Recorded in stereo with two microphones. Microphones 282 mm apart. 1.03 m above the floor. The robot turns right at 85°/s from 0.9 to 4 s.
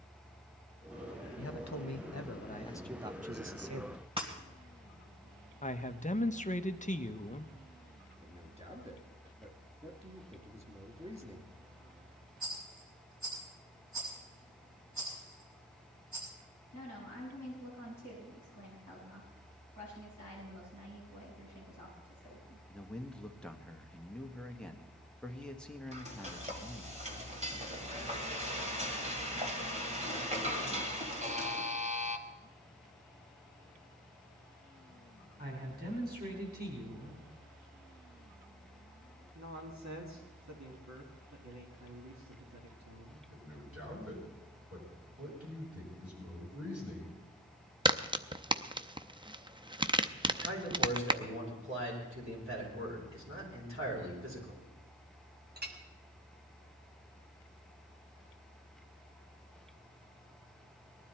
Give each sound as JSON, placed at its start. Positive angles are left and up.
{"t": 1.4, "sound": "a man speaking", "azimuth_deg": 50, "distance_m": 0.8}
{"t": 4.2, "sound": "breaking glass", "side_deg": -20, "distance_m": 1.8}
{"t": 5.6, "sound": "a man speaking", "side_deg": 25, "distance_m": 0.7}
{"t": 8.2, "sound": "a man speaking", "side_deg": -20, "distance_m": 3.0}
{"t": 12.4, "sound": "a rattle", "side_deg": -70, "distance_m": 6.5}
{"t": 16.7, "sound": "a woman speaking", "side_deg": -85, "distance_m": 8.5}
{"t": 22.7, "sound": "a man speaking", "side_deg": 5, "distance_m": 1.2}
{"t": 25.9, "sound": "frying", "side_deg": -25, "distance_m": 2.0}
{"t": 31.2, "sound": "a buzzer", "side_deg": -25, "distance_m": 1.0}
{"t": 35.4, "sound": "a man speaking", "side_deg": -30, "distance_m": 4.0}
{"t": 39.4, "sound": "a man speaking", "side_deg": -70, "distance_m": 1.9}
{"t": 43.3, "sound": "a man speaking", "side_deg": -55, "distance_m": 6.5}
{"t": 47.9, "sound": "a crack", "side_deg": -15, "distance_m": 0.5}
{"t": 50.3, "sound": "a man speaking", "side_deg": -45, "distance_m": 5.5}
{"t": 55.6, "sound": "a clink", "side_deg": -35, "distance_m": 1.4}